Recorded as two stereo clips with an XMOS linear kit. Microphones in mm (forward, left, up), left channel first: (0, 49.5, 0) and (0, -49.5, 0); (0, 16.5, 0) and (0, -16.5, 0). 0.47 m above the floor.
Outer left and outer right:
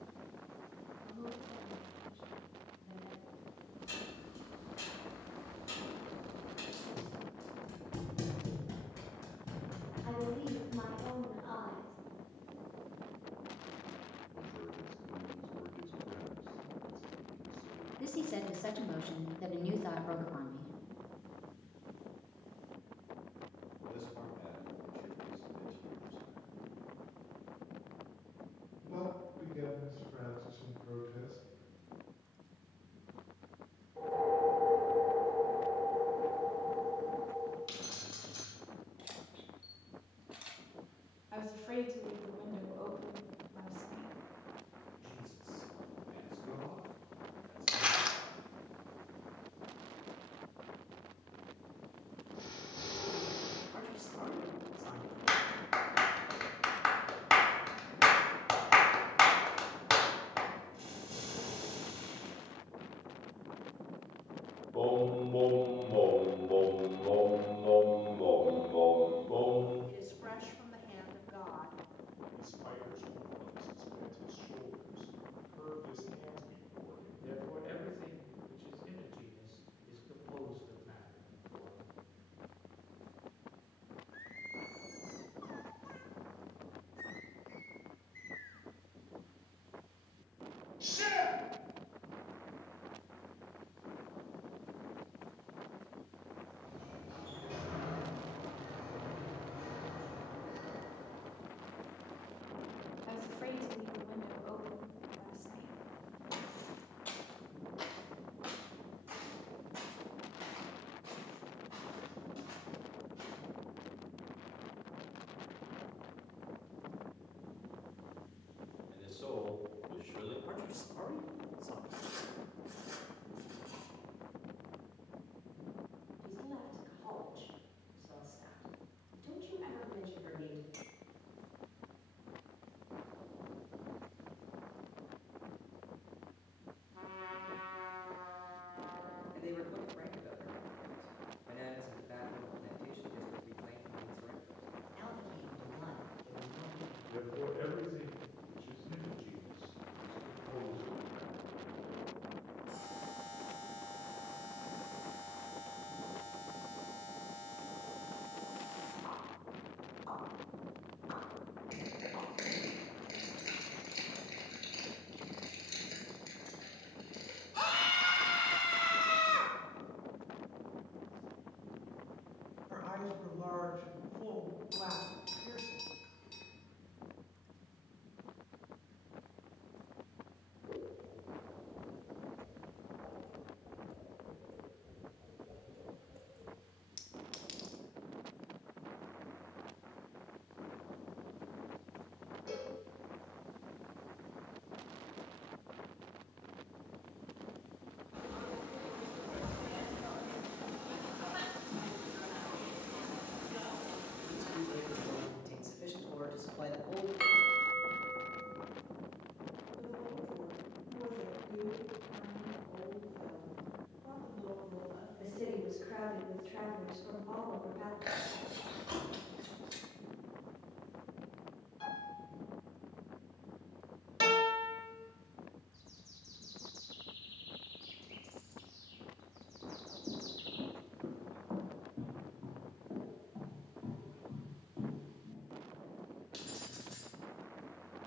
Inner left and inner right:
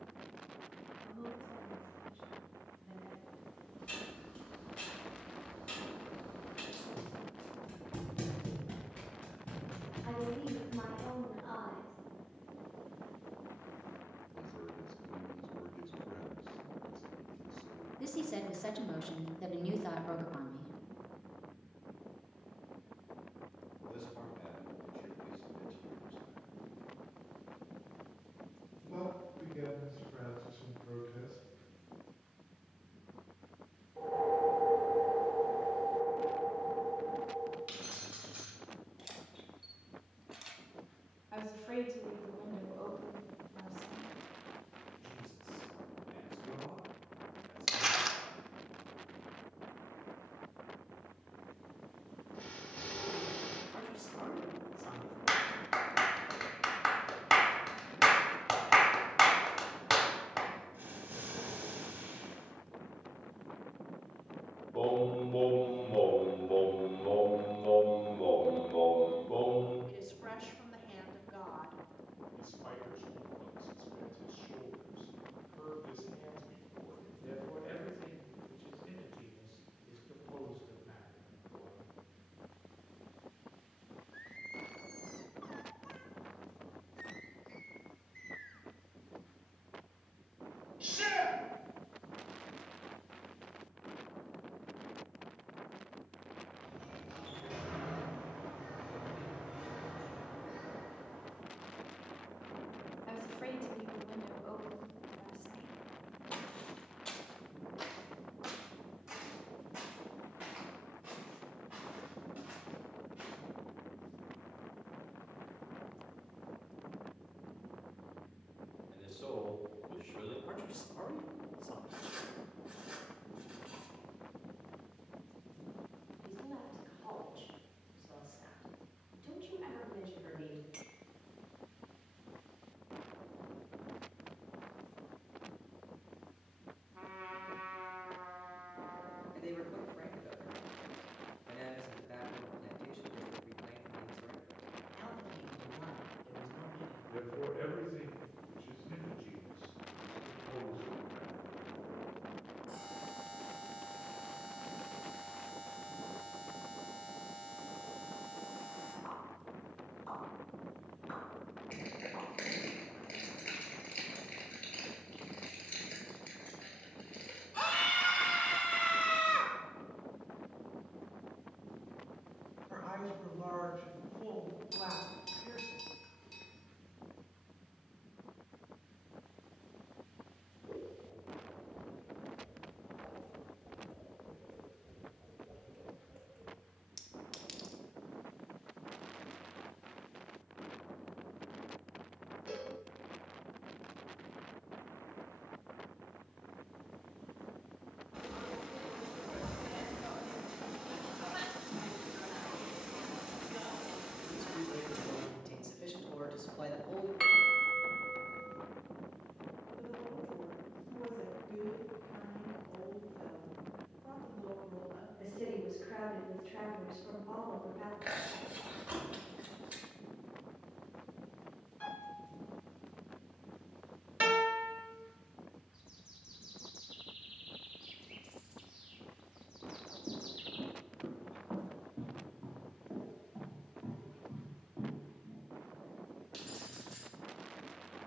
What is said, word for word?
I believed my own eyes. I've heard his enemies were his friends. Is anything so? This he said with such emotion that a new thought broke upon me. Will this harm Abby and truthfully submit to your perspective? Buck began his frantic in protest. I was afraid to leave the window open, Marcel. Jesus, the man's good off. That's good. Aren't you startled? Sound of thunder. Boom, boom, boom, boom, boom, boom, boom, boom, boom. It is fresh from the hand of God. The spider's hooves spread his shoulders, curved his hands before him. Therefore, everything which is in a genus is composed of matter and form. I was afraid to leave the window open, Marcel. And his soul was shrilling. Aren't you sorry? Sound of thunder. He's left college, Marcel snapped. Don't you ever mention her name to me. And they were quite frank about their appetite. Bananas and tobacco and plantation district reclaimed from the insurrectos. Alpha came into one. There was no beta. Therefore, everything which is in a genus is composed of matter and form. Her eyes were large, full, black, piercing. These bootlickers only contained sufficient ore to supply the whole. For the voiceover, who was a good, kind, old fellow, brought the little girl up. The city was crowded with travelers from all over Palestine.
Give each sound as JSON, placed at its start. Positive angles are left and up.
{"t": 1.1, "sound": "a woman speaking", "side_deg": -55, "distance_m": 1.9}
{"t": 3.8, "sound": "ticking", "side_deg": 35, "distance_m": 1.9}
{"t": 6.7, "sound": "tape being pulled", "side_deg": 40, "distance_m": 2.5}
{"t": 10.0, "sound": "a woman speaking", "side_deg": 5, "distance_m": 1.7}
{"t": 14.3, "sound": "a man speaking", "side_deg": 15, "distance_m": 0.7}
{"t": 18.0, "sound": "a woman speaking", "side_deg": 15, "distance_m": 0.7}
{"t": 23.9, "sound": "a man speaking", "side_deg": 25, "distance_m": 1.9}
{"t": 28.9, "sound": "a man speaking", "side_deg": -20, "distance_m": 1.7}
{"t": 34.0, "sound": "a whoosh", "side_deg": -10, "distance_m": 0.9}
{"t": 37.7, "sound": "keys jangling", "side_deg": -50, "distance_m": 1.6}
{"t": 39.0, "sound": "a camera shutter", "side_deg": -15, "distance_m": 0.9}
{"t": 41.3, "sound": "a woman speaking", "side_deg": -5, "distance_m": 2.5}
{"t": 45.0, "sound": "a man speaking", "side_deg": -5, "distance_m": 1.4}
{"t": 47.7, "sound": "crumpling", "side_deg": -10, "distance_m": 0.6}
{"t": 52.3, "sound": "an explosion", "side_deg": 45, "distance_m": 0.8}
{"t": 53.7, "sound": "a man speaking", "side_deg": 5, "distance_m": 2.5}
{"t": 55.3, "sound": "a clap", "side_deg": 5, "distance_m": 0.8}
{"t": 60.7, "sound": "an explosion", "side_deg": -85, "distance_m": 0.7}
{"t": 64.7, "sound": "singing", "side_deg": 40, "distance_m": 1.6}
{"t": 69.9, "sound": "a woman speaking", "side_deg": 20, "distance_m": 0.8}
{"t": 72.4, "sound": "a man speaking", "side_deg": 45, "distance_m": 2.0}
{"t": 77.2, "sound": "a man speaking", "side_deg": 5, "distance_m": 1.4}
{"t": 84.1, "sound": "singing", "side_deg": 25, "distance_m": 0.5}
{"t": 90.8, "sound": "a shout", "side_deg": -40, "distance_m": 1.0}
{"t": 96.6, "sound": "a sliding door", "side_deg": -20, "distance_m": 2.0}
{"t": 103.1, "sound": "a woman speaking", "side_deg": 25, "distance_m": 1.2}
{"t": 106.3, "sound": "footsteps", "side_deg": 45, "distance_m": 0.7}
{"t": 112.4, "sound": "a snare drum", "side_deg": -65, "distance_m": 1.2}
{"t": 118.9, "sound": "a man speaking", "side_deg": -5, "distance_m": 1.3}
{"t": 120.5, "sound": "a man speaking", "side_deg": 30, "distance_m": 1.1}
{"t": 121.9, "sound": "writing", "side_deg": -35, "distance_m": 0.9}
{"t": 126.2, "sound": "a woman speaking", "side_deg": -30, "distance_m": 3.0}
{"t": 130.7, "sound": "a clink", "side_deg": -35, "distance_m": 0.6}
{"t": 136.9, "sound": "a trumpet", "side_deg": -60, "distance_m": 0.8}
{"t": 139.3, "sound": "a man speaking", "side_deg": 20, "distance_m": 1.3}
{"t": 144.9, "sound": "a man speaking", "side_deg": 0, "distance_m": 2.5}
{"t": 147.1, "sound": "a man speaking", "side_deg": 25, "distance_m": 2.5}
{"t": 152.7, "sound": "a buzzer", "side_deg": -15, "distance_m": 2.5}
{"t": 159.0, "sound": "a pop", "side_deg": 40, "distance_m": 2.5}
{"t": 161.7, "sound": "crushing", "side_deg": 40, "distance_m": 1.7}
{"t": 167.5, "sound": "a scream", "side_deg": 40, "distance_m": 1.0}
{"t": 172.7, "sound": "a woman speaking", "side_deg": -30, "distance_m": 1.9}
{"t": 174.7, "sound": "a bell", "side_deg": 10, "distance_m": 1.5}
{"t": 180.7, "sound": "scissors", "side_deg": -30, "distance_m": 1.2}
{"t": 187.0, "sound": "a clink", "side_deg": 10, "distance_m": 0.6}
{"t": 192.5, "sound": "a cowbell", "side_deg": -40, "distance_m": 3.0}
{"t": 198.1, "sound": "frying", "side_deg": -20, "distance_m": 0.8}
{"t": 204.3, "sound": "a man speaking", "side_deg": 25, "distance_m": 0.9}
{"t": 207.2, "sound": "a bell", "side_deg": 10, "distance_m": 1.0}
{"t": 209.8, "sound": "a woman speaking", "side_deg": -40, "distance_m": 2.5}
{"t": 215.2, "sound": "a woman speaking", "side_deg": -5, "distance_m": 1.8}
{"t": 218.0, "sound": "chewing", "side_deg": -50, "distance_m": 1.1}
{"t": 221.8, "sound": "a piano", "side_deg": 60, "distance_m": 1.8}
{"t": 224.2, "sound": "a guitar", "side_deg": -50, "distance_m": 1.4}
{"t": 225.7, "sound": "a bird", "side_deg": -30, "distance_m": 0.9}
{"t": 229.6, "sound": "footsteps", "side_deg": -20, "distance_m": 0.6}
{"t": 236.3, "sound": "keys jangling", "side_deg": 5, "distance_m": 2.5}